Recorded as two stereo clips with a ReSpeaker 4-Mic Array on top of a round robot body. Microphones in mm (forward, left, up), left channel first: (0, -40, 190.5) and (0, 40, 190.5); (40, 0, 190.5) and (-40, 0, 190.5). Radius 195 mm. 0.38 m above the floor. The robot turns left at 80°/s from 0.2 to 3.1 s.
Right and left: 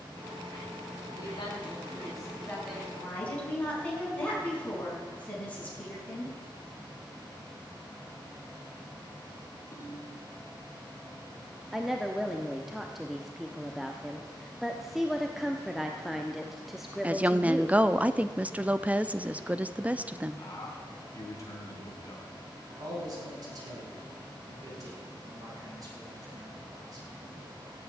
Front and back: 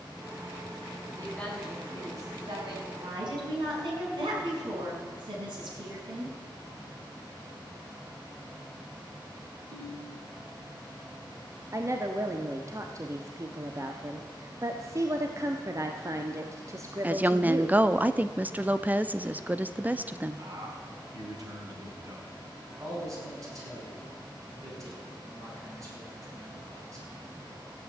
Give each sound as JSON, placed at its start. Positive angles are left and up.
{"t": 1.1, "sound": "a woman speaking", "azimuth_deg": -55, "distance_m": 6.0}
{"t": 2.9, "sound": "a woman speaking", "azimuth_deg": -150, "distance_m": 5.5}
{"t": 9.7, "sound": "a ringtone", "azimuth_deg": -150, "distance_m": 3.0}
{"t": 11.7, "sound": "a woman speaking", "azimuth_deg": 175, "distance_m": 1.5}
{"t": 17.0, "sound": "a woman speaking", "azimuth_deg": 140, "distance_m": 0.9}
{"t": 20.4, "sound": "a man speaking", "azimuth_deg": -140, "distance_m": 4.0}
{"t": 22.7, "sound": "a man speaking", "azimuth_deg": 130, "distance_m": 6.0}